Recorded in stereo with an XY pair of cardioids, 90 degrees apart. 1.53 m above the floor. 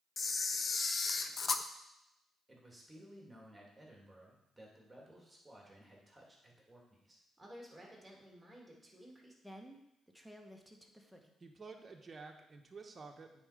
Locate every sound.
0.2 s a camera shutter: 40° left, 0.6 m
2.5 s a man speaking: 10° right, 2.5 m
7.4 s a woman speaking: 10° right, 2.5 m
9.4 s a woman speaking: 5° left, 1.3 m
11.4 s a woman speaking: 35° right, 1.1 m